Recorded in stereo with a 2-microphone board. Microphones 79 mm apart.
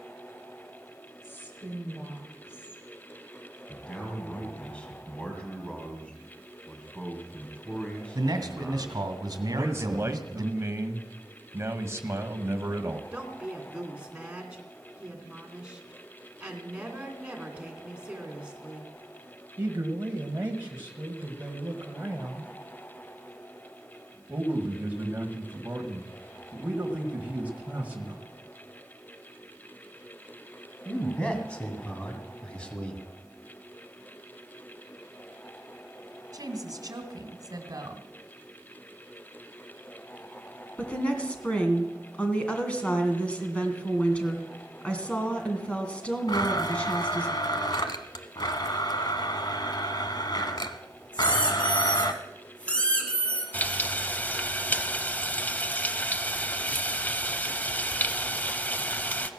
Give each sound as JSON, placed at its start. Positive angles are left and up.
{"t": 1.2, "sound": "a woman speaking", "side_deg": 25, "distance_m": 5.5}
{"t": 3.7, "sound": "a man speaking", "side_deg": 15, "distance_m": 2.5}
{"t": 8.2, "sound": "a man speaking", "side_deg": -55, "distance_m": 1.8}
{"t": 9.5, "sound": "a man speaking", "side_deg": -35, "distance_m": 1.3}
{"t": 13.1, "sound": "a woman speaking", "side_deg": -15, "distance_m": 3.0}
{"t": 19.6, "sound": "a man speaking", "side_deg": -30, "distance_m": 1.1}
{"t": 24.3, "sound": "a man speaking", "side_deg": -20, "distance_m": 1.5}
{"t": 30.9, "sound": "a man speaking", "side_deg": 15, "distance_m": 2.0}
{"t": 36.3, "sound": "a woman speaking", "side_deg": -50, "distance_m": 1.8}
{"t": 40.8, "sound": "a woman speaking", "side_deg": 15, "distance_m": 2.5}
{"t": 46.3, "sound": "a blender", "side_deg": 65, "distance_m": 1.0}
{"t": 51.1, "sound": "a squeak", "side_deg": 15, "distance_m": 3.5}
{"t": 53.5, "sound": "frying", "side_deg": 20, "distance_m": 0.7}